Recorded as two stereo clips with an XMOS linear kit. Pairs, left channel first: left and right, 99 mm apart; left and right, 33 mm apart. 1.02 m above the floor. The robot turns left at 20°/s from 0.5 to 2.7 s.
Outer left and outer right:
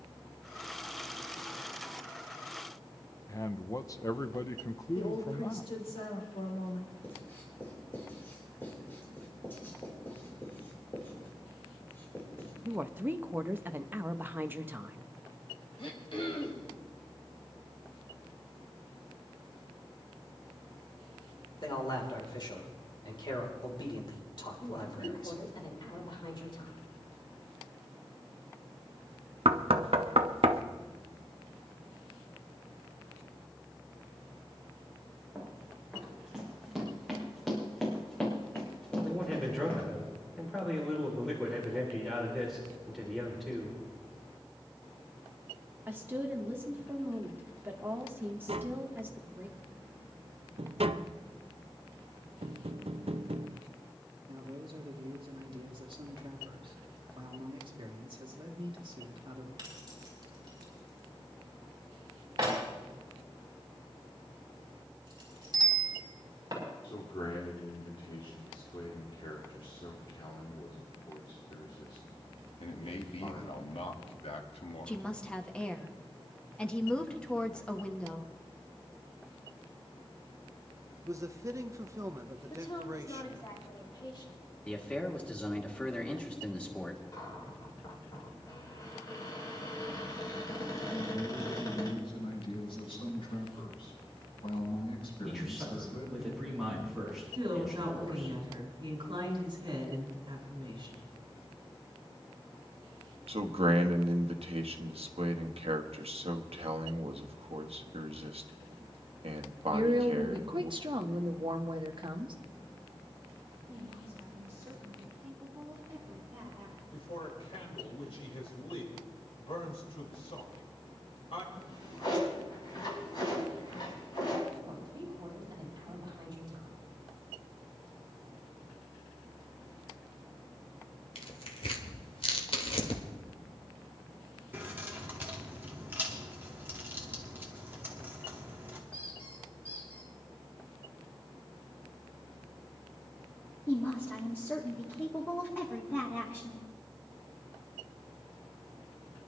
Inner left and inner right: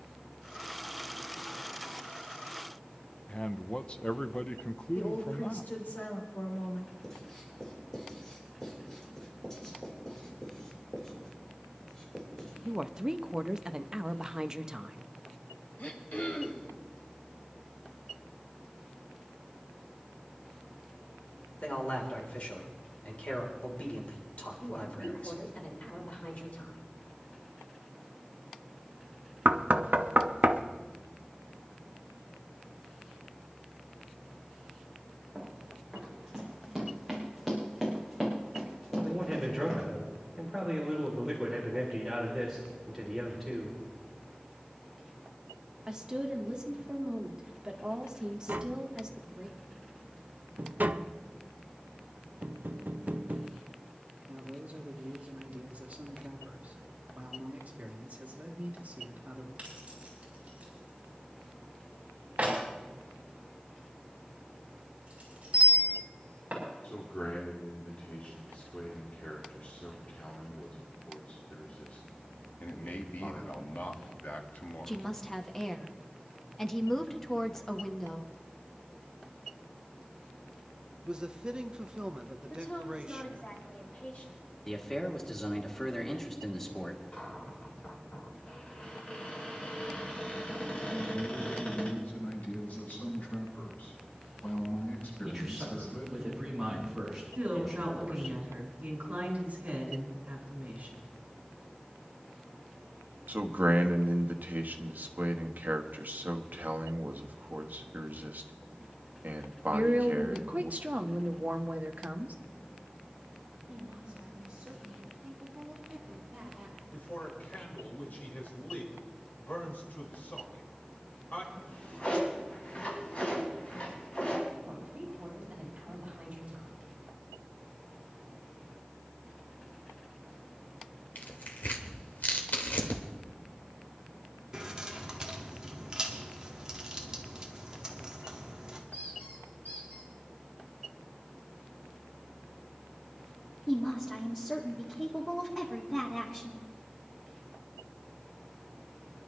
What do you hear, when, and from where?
3.3 s a man speaking: 35° left (ahead or behind), 0.7 m
5.0 s a woman speaking: 75° left (ahead or behind), 3.5 m
7.0 s writing: 20° left (ahead or behind), 4 m
12.7 s a woman speaking: 20° right (ahead or behind), 0.7 m
15.8 s throat clearing: 65° left (ahead or behind), 2 m
21.6 s a man speaking: 50° left (ahead or behind), 3.5 m
24.6 s a woman speaking: 50° left (ahead or behind), 4 m
29.4 s knocking: 75° right (ahead or behind), 0.7 m
35.4 s running footsteps: 10° right (ahead or behind), 5 m; by 39.9 s 20° left (ahead or behind), 4 m
38.9 s a man speaking: centre (ahead or behind), 3 m
45.9 s a woman speaking: 20° right (ahead or behind), 1.9 m
48.5 s tapping: 75° right (ahead or behind), 0.5 m
54.3 s a man speaking: 55° right (ahead or behind), 2.5 m
59.6 s keys jangling: 40° right (ahead or behind), 6 m
65.5 s a bicycle bell: 45° right (ahead or behind), 2.5 m
66.8 s a man speaking: 60° left (ahead or behind), 2 m
72.6 s a man speaking: 75° left (ahead or behind), 1.8 m
74.9 s a woman speaking: 10° left (ahead or behind), 1.2 m
81.0 s a man speaking: 30° right (ahead or behind), 0.9 m
82.5 s a woman speaking: 50° left (ahead or behind), 2.5 m
84.7 s a man speaking: 10° left (ahead or behind), 2.5 m
87.1 s a cupboard door: 40° left (ahead or behind), 4.5 m
90.9 s a man speaking: 60° left (ahead or behind), 9 m
95.2 s a man speaking: centre (ahead or behind), 7.5 m
97.3 s a woman speaking: 50° right (ahead or behind), 5.5 m
103.3 s a man speaking: 80° right, 1.3 m
109.7 s a woman speaking: 55° right (ahead or behind), 1.3 m
113.7 s a woman speaking: 25° right (ahead or behind), 3 m
116.9 s a man speaking: 70° left (ahead or behind), 5 m
121.5 s a drawer: 50° left (ahead or behind), 5.5 m
124.5 s a woman speaking: 45° right (ahead or behind), 6.5 m
131.2 s tearing paper: 70° left (ahead or behind), 1.8 m
134.5 s keys jangling: 20° right (ahead or behind), 1.8 m
138.9 s a squeak: 80° left, 4.5 m
143.7 s a woman speaking: 20° left (ahead or behind), 1.9 m